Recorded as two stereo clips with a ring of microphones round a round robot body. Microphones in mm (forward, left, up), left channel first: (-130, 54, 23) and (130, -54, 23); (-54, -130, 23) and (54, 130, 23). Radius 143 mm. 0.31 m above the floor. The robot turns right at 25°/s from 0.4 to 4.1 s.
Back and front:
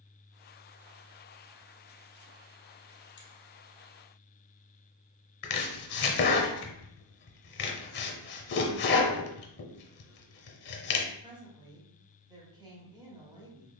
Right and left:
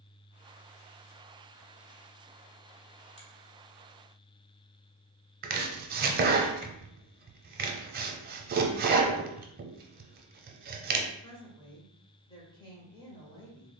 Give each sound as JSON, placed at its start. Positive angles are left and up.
{"t": 3.2, "sound": "a finger snap", "azimuth_deg": 180, "distance_m": 1.8}
{"t": 5.4, "sound": "chopping", "azimuth_deg": 115, "distance_m": 0.6}
{"t": 11.2, "sound": "a woman speaking", "azimuth_deg": -70, "distance_m": 1.1}